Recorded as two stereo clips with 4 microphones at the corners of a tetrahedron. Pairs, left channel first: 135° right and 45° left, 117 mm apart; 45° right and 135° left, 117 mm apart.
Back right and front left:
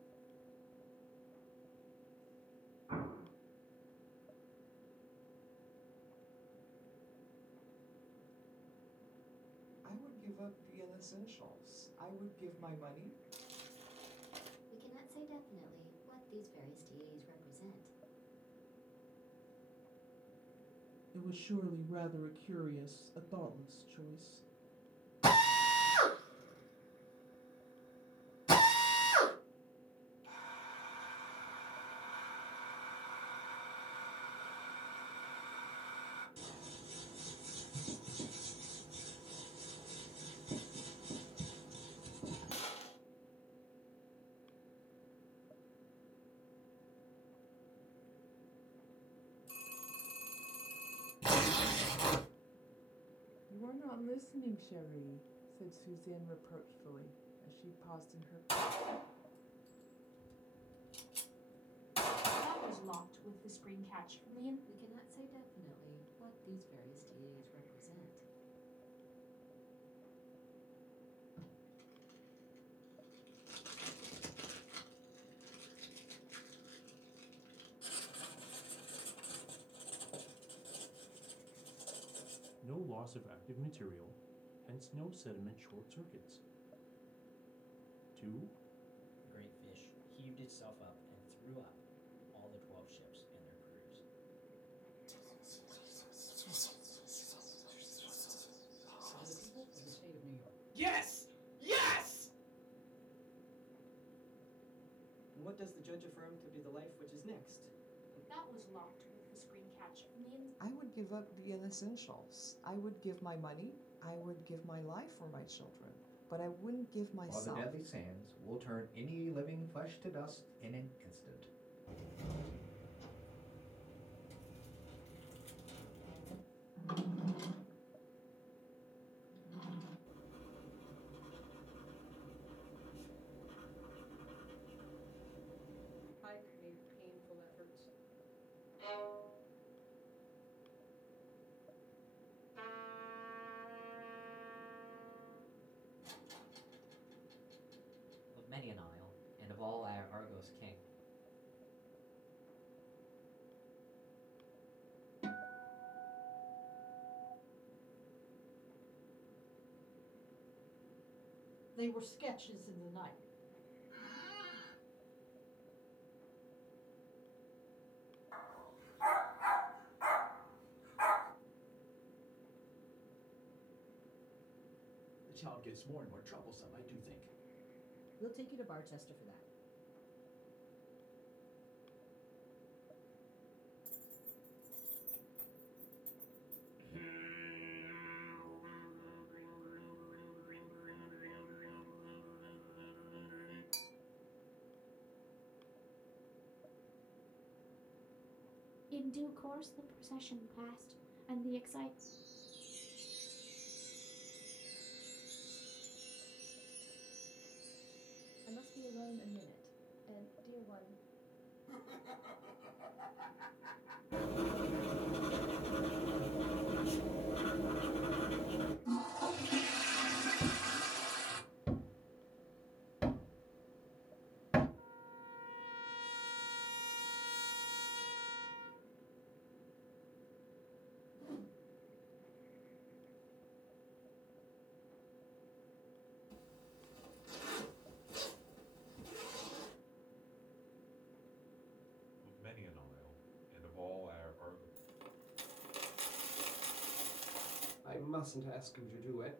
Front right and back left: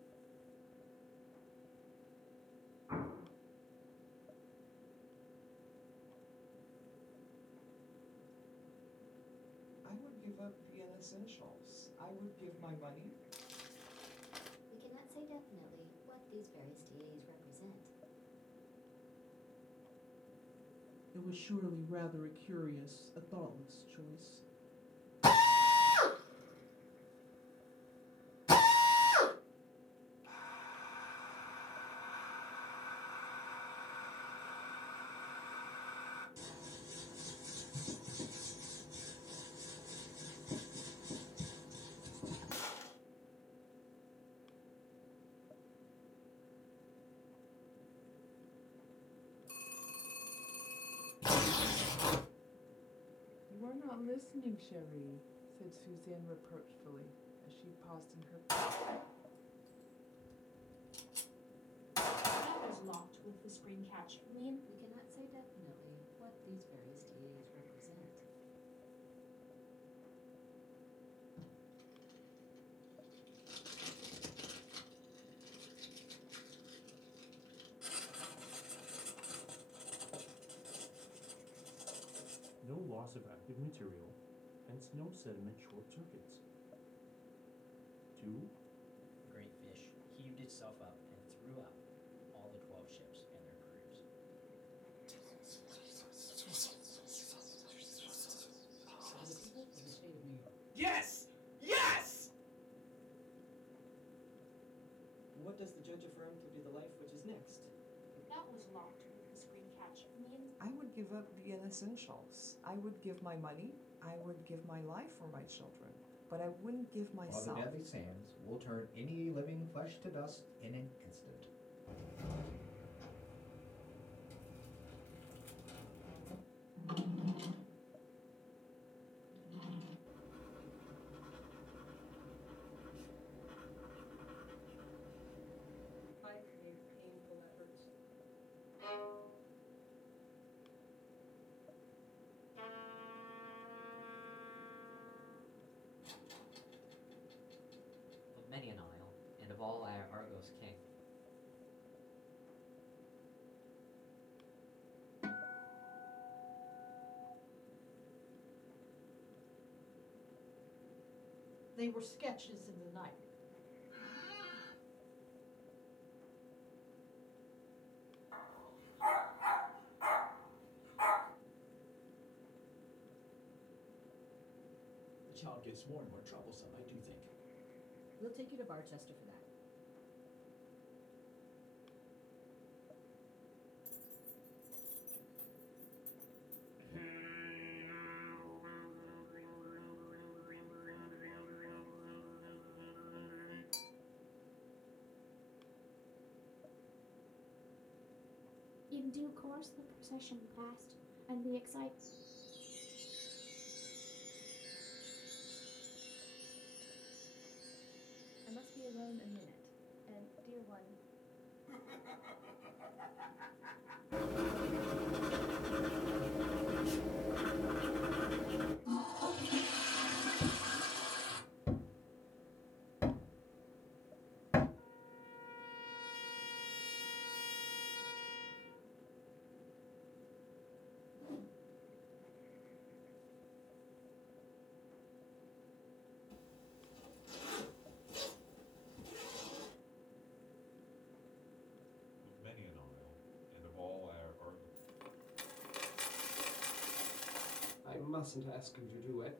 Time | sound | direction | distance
2.9 | an explosion | 75° left | 1.3 m
9.8 | a woman speaking | 30° right | 1.7 m
13.3 | crumpling | 50° left | 0.6 m
14.7 | a woman speaking | 75° right | 1.9 m
21.1 | a woman speaking | 75° left | 0.7 m
25.2 | a drill | 90° right | 1.7 m
30.2 | breathing | 100° right | 1.5 m
36.4 | scissors | 75° left | 1.2 m
42.5 | a gunshot | 110° right | 0.6 m
49.5 | a phone ringing | 100° right | 1.3 m
51.2 | tearing paper | 90° right | 1.6 m
53.5 | a woman speaking | 130° right | 0.7 m
58.5 | a gunshot | 100° right | 1.4 m
62.4 | a woman speaking | 45° right | 1.7 m
64.7 | a woman speaking | 175° left | 1.1 m
71.4 | tape being pulled | 75° right | 1.1 m
77.8 | writing | 140° right | 0.8 m
82.6 | a man speaking | 125° left | 0.6 m
89.2 | a man speaking | 130° right | 1.1 m
95.1 | whispering | 145° right | 0.8 m
99.2 | a man speaking | 30° right | 1.5 m
100.8 | a shout | 80° left | 1.3 m
105.3 | a man speaking | 55° right | 1.9 m
108.3 | a woman speaking | 50° right | 2.5 m
110.6 | a woman speaking | 175° right | 0.6 m
117.3 | a man speaking | 50° right | 2.5 m
121.9 | a cupboard door | 115° right | 1.1 m
126.8 | a drawer | 170° left | 1.3 m
130.1 | writing | 145° right | 0.9 m
136.2 | a woman speaking | 50° right | 2 m
138.8 | a violin | 100° right | 1.5 m
142.6 | a trumpet | 40° right | 2 m
146.0 | a rattle | 15° right | 1.3 m
148.3 | a man speaking | 5° right | 1.3 m
155.2 | a guitar | 70° left | 1.1 m
161.8 | a man speaking | 130° right | 1.1 m
163.9 | a squeak | 85° right | 2.0 m
168.3 | a dog barking | 75° right | 2.5 m
175.3 | a man speaking | 60° right | 2.0 m
178.2 | a man speaking | 170° left | 0.6 m
183.8 | keys jangling | 55° right | 1.7 m
186.8 | singing | 85° left | 1.1 m
193.7 | a bell | 85° right | 0.5 m
198.9 | a woman speaking | 125° left | 1.0 m
202.0 | a chime | 35° left | 0.8 m
208.5 | a woman speaking | 110° right | 0.7 m
211.7 | laughter | 110° right | 1.5 m
214.1 | writing | 135° right | 0.6 m
218.8 | a toilet flushing | 80° right | 2.5 m
220.4 | a thud | 65° right | 0.6 m
224.8 | a trumpet | 10° left | 0.8 m
231.2 | a whoosh | 85° right | 1.8 m
236.3 | a zipper | 80° right | 2.5 m
242.2 | a man speaking | 30° right | 1.5 m
244.8 | a dropped coin | 40° left | 0.7 m
247.8 | a man speaking | 80° right | 2.5 m